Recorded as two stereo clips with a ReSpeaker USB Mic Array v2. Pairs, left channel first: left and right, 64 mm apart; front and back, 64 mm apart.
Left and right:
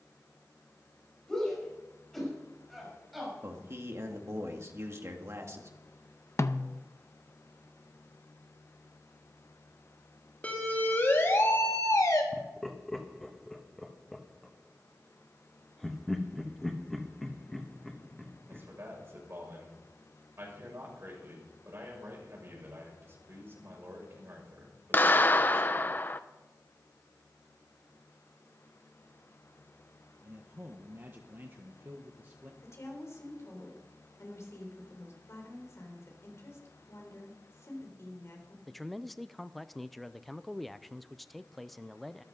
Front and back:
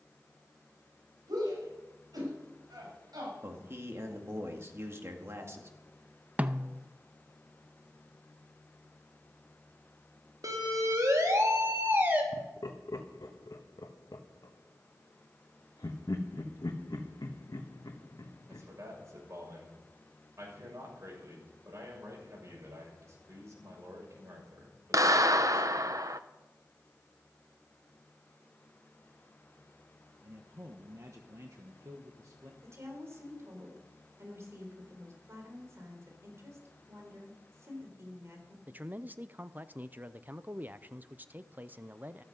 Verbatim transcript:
Both he and the boys used their glasses. Thanks for that, said Balin. I fear not greatly, but I am right heavy that I have displeased my lord King Arthur. And at home, the magic lantern filled with the split. The tale was soon told, and received with the most flattering signs of interest, wonder, sympathy, and admiration. The tremendously complex nature of the chemical reactions which take place in the lead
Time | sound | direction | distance
1.3 | a shout | 170° left | 6 m
3.4 | a man speaking | 135° right | 2 m
6.4 | a snare drum | 115° left | 0.6 m
10.4 | a siren | 160° left | 2.5 m
12.3 | laughter | 5° left | 1.0 m
18.5 | a man speaking | 140° right | 6.5 m
24.9 | a clap | 150° left | 0.6 m
30.2 | a man speaking | 145° right | 1.2 m
32.6 | a woman speaking | 135° left | 3.5 m
38.7 | a man speaking | straight behind | 0.5 m